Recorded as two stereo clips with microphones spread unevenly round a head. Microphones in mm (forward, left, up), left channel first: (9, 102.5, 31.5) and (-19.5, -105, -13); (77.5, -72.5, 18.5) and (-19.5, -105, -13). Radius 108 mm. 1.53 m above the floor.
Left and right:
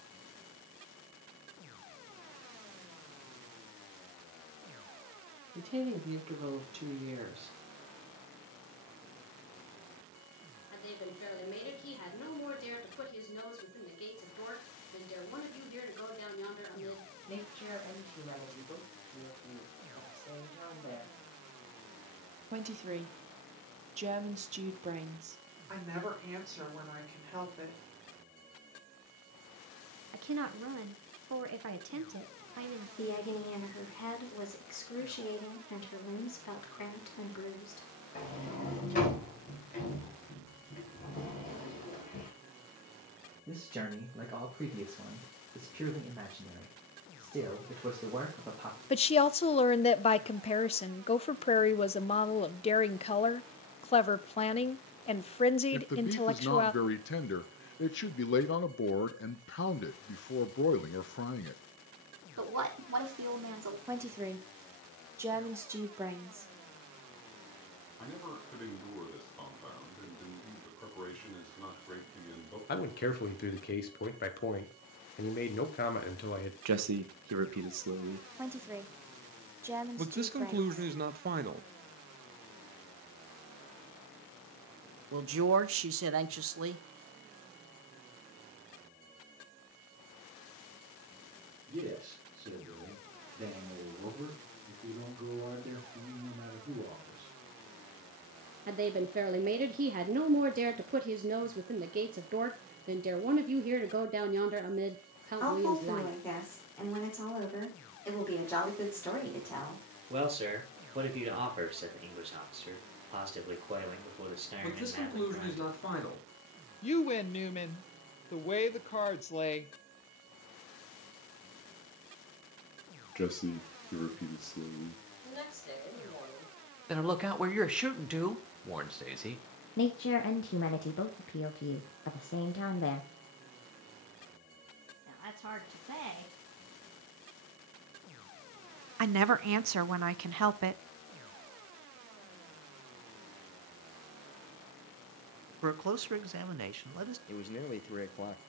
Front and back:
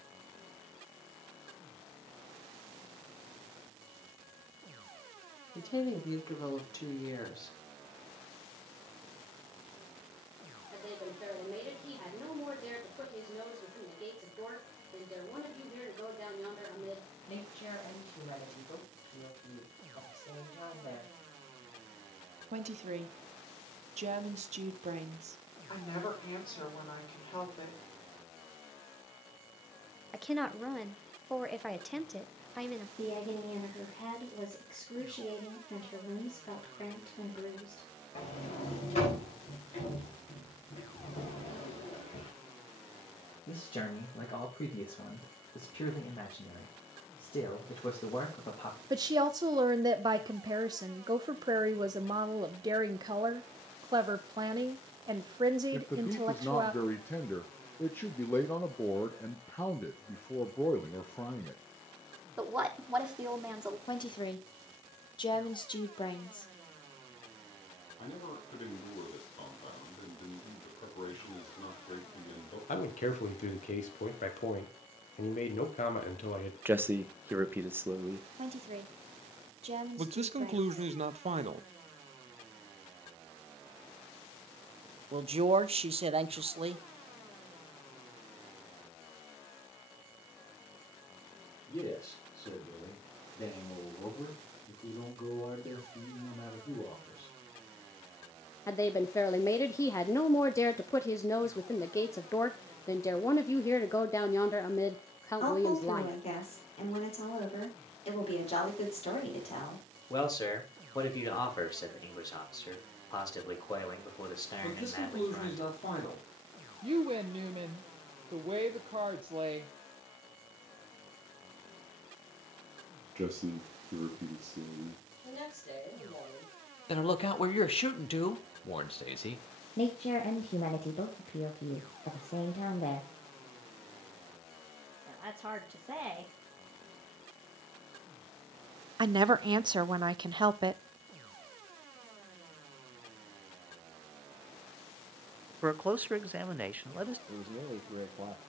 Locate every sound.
5.5 s a woman speaking: 35° right, 3 m
10.7 s a woman speaking: 105° left, 3.5 m
17.3 s a woman speaking: 25° left, 5.5 m
22.5 s a woman speaking: 160° right, 0.9 m
25.7 s a woman speaking: 25° right, 5 m
30.1 s a woman speaking: 70° right, 1.0 m
33.0 s a woman speaking: 85° left, 3.5 m
38.1 s a sliding door: 30° left, 4 m
43.5 s a man speaking: 20° right, 3 m
48.9 s a woman speaking: 150° left, 0.5 m
55.7 s a man speaking: 85° left, 0.8 m
62.4 s a woman speaking: 80° right, 3 m
63.9 s a woman speaking: 15° right, 1.6 m
68.0 s a man speaking: straight ahead, 5 m
72.7 s a man speaking: 30° left, 1.2 m
76.7 s a man speaking: 90° right, 1.2 m
78.4 s a woman speaking: 175° right, 1.0 m
80.0 s a man speaking: 145° right, 0.7 m
85.1 s a man speaking: 125° right, 0.7 m
91.7 s a man speaking: 30° right, 4 m
98.7 s a woman speaking: 45° right, 0.8 m
105.4 s a woman speaking: 5° left, 5 m
110.1 s a man speaking: 35° right, 3 m
114.6 s a man speaking: 50° left, 4 m
116.8 s a woman speaking: 130° left, 0.6 m
123.2 s a man speaking: 135° left, 1.2 m
125.2 s a man speaking: 50° left, 5 m
126.9 s a man speaking: 15° right, 1.3 m
129.8 s a woman speaking: 50° left, 0.9 m
135.1 s a woman speaking: 85° right, 1.6 m
139.0 s a woman speaking: 105° right, 0.5 m
145.6 s a man speaking: 80° right, 0.6 m
147.3 s a man speaking: 130° left, 0.7 m